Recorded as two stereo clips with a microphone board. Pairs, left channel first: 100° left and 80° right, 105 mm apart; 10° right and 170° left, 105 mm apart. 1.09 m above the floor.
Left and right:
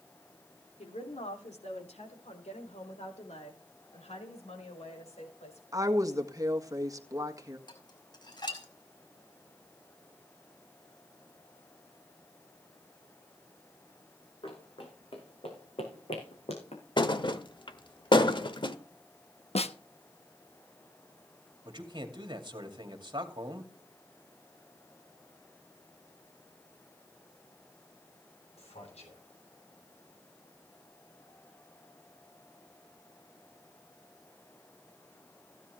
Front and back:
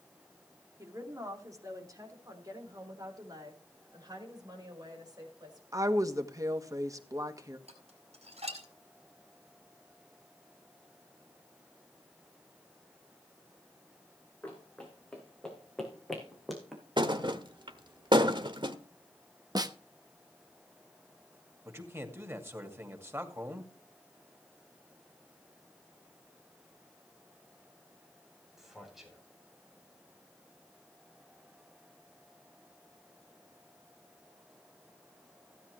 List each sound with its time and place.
0.8 s a woman speaking: 110° left, 2.5 m; by 5.6 s 120° left, 5.5 m
5.7 s a woman speaking: 135° right, 1.6 m
7.7 s dishes clattering: 150° left, 4.5 m
14.4 s running footsteps: 65° left, 4.5 m; by 16.8 s 80° left, 4.5 m
17.0 s a thud: 135° left, 1.2 m
19.6 s a snare drum: 120° left, 0.9 m
21.6 s a man speaking: 125° right, 2.5 m
28.6 s a man speaking: 80° left, 9.5 m